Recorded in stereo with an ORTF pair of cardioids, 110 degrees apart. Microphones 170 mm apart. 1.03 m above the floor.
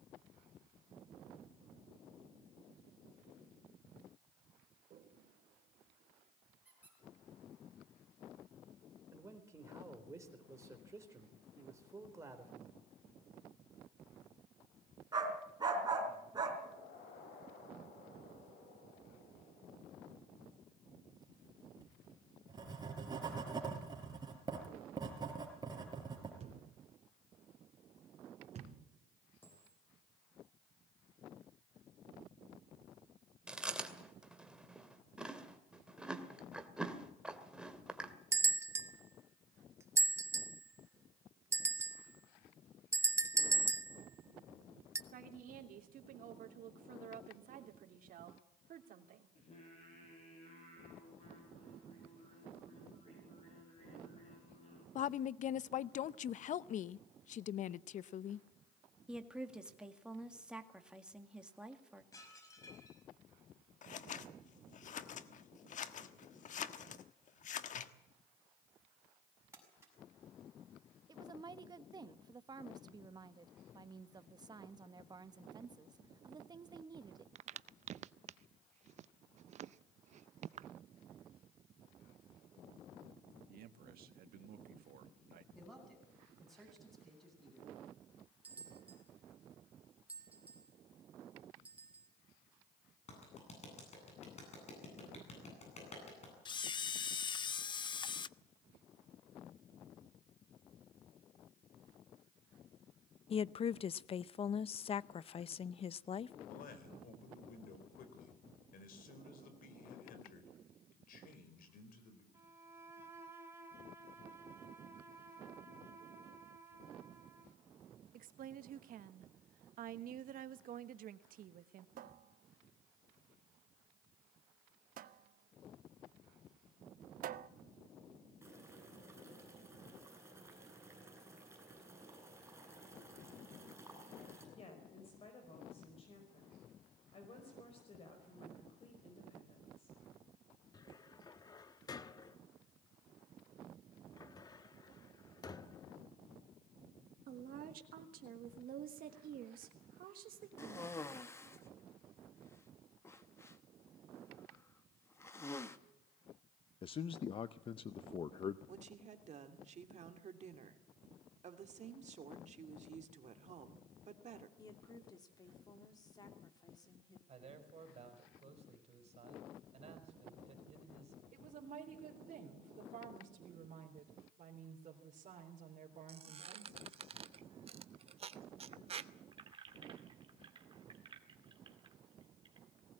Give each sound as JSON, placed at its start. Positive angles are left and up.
{"t": 4.9, "sound": "a toilet flushing", "azimuth_deg": -55, "distance_m": 2.5}
{"t": 6.7, "sound": "a squeak", "azimuth_deg": -10, "distance_m": 6.5}
{"t": 9.1, "sound": "a man speaking", "azimuth_deg": -20, "distance_m": 4.0}
{"t": 15.1, "sound": "a dog barking", "azimuth_deg": -25, "distance_m": 4.0}
{"t": 16.6, "sound": "an explosion", "azimuth_deg": 65, "distance_m": 6.5}
{"t": 21.1, "sound": "writing", "azimuth_deg": -25, "distance_m": 4.0}
{"t": 26.4, "sound": "a thud", "azimuth_deg": -45, "distance_m": 3.0}
{"t": 29.4, "sound": "a dropped coin", "azimuth_deg": 10, "distance_m": 9.5}
{"t": 33.5, "sound": "chewing", "azimuth_deg": -5, "distance_m": 2.0}
{"t": 38.3, "sound": "a bell", "azimuth_deg": -15, "distance_m": 0.9}
{"t": 45.1, "sound": "a woman speaking", "azimuth_deg": -60, "distance_m": 3.0}
{"t": 49.4, "sound": "singing", "azimuth_deg": 40, "distance_m": 5.5}
{"t": 55.0, "sound": "a woman speaking", "azimuth_deg": 50, "distance_m": 0.6}
{"t": 59.1, "sound": "a woman speaking", "azimuth_deg": -5, "distance_m": 2.0}
{"t": 62.1, "sound": "dishes clattering", "azimuth_deg": 20, "distance_m": 5.0}
{"t": 63.8, "sound": "scissors", "azimuth_deg": 50, "distance_m": 1.3}
{"t": 69.5, "sound": "crumpling", "azimuth_deg": -15, "distance_m": 6.5}
{"t": 71.1, "sound": "a woman speaking", "azimuth_deg": -25, "distance_m": 1.0}
{"t": 77.3, "sound": "a crack", "azimuth_deg": -45, "distance_m": 0.5}
{"t": 83.5, "sound": "a man speaking", "azimuth_deg": -70, "distance_m": 1.5}
{"t": 85.5, "sound": "a man speaking", "azimuth_deg": 0, "distance_m": 10.0}
{"t": 88.4, "sound": "a bell", "azimuth_deg": -10, "distance_m": 5.5}
{"t": 93.1, "sound": "a clap", "azimuth_deg": 40, "distance_m": 9.5}
{"t": 96.5, "sound": "a camera shutter", "azimuth_deg": 30, "distance_m": 0.5}
{"t": 103.3, "sound": "a woman speaking", "azimuth_deg": 35, "distance_m": 0.6}
{"t": 106.4, "sound": "a man speaking", "azimuth_deg": 65, "distance_m": 4.0}
{"t": 112.3, "sound": "a violin", "azimuth_deg": -15, "distance_m": 3.5}
{"t": 118.1, "sound": "a woman speaking", "azimuth_deg": -65, "distance_m": 1.2}
{"t": 122.0, "sound": "a cupboard door", "azimuth_deg": -60, "distance_m": 0.9}
{"t": 128.4, "sound": "boiling", "azimuth_deg": -15, "distance_m": 8.5}
{"t": 134.6, "sound": "a woman speaking", "azimuth_deg": 35, "distance_m": 5.0}
{"t": 140.7, "sound": "a cupboard door", "azimuth_deg": 25, "distance_m": 0.9}
{"t": 147.3, "sound": "a woman speaking", "azimuth_deg": -65, "distance_m": 1.4}
{"t": 150.6, "sound": "a cough", "azimuth_deg": 15, "distance_m": 1.4}
{"t": 156.8, "sound": "a man speaking", "azimuth_deg": 35, "distance_m": 0.5}
{"t": 158.7, "sound": "a woman speaking", "azimuth_deg": -45, "distance_m": 2.5}
{"t": 164.6, "sound": "a woman speaking", "azimuth_deg": 25, "distance_m": 2.0}
{"t": 167.3, "sound": "a man speaking", "azimuth_deg": -40, "distance_m": 5.0}
{"t": 171.3, "sound": "a woman speaking", "azimuth_deg": -50, "distance_m": 3.5}
{"t": 176.1, "sound": "a squeak", "azimuth_deg": -40, "distance_m": 0.8}
{"t": 179.3, "sound": "keys jangling", "azimuth_deg": -30, "distance_m": 2.5}